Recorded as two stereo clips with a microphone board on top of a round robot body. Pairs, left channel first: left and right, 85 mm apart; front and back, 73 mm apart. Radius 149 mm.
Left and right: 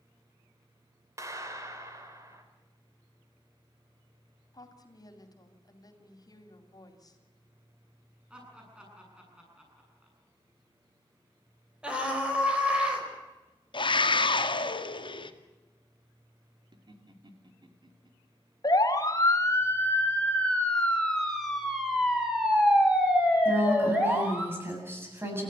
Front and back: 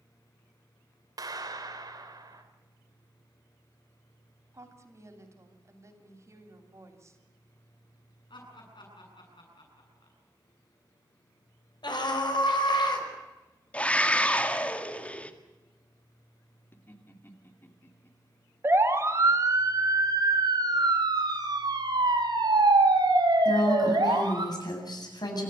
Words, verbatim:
Talk to me a little and let me hear your voice. They're all gone home on the East Coast. French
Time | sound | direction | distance
1.2 | a clap | 145° right | 2.5 m
4.5 | a woman speaking | 130° left | 3 m
8.3 | laughter | 10° right | 8 m
11.8 | a scream | 10° right | 5 m
13.7 | a scream | 75° left | 1.9 m
16.7 | laughter | 60° right | 3 m
18.6 | a siren | 125° left | 2.5 m
23.4 | a woman speaking | 25° right | 8 m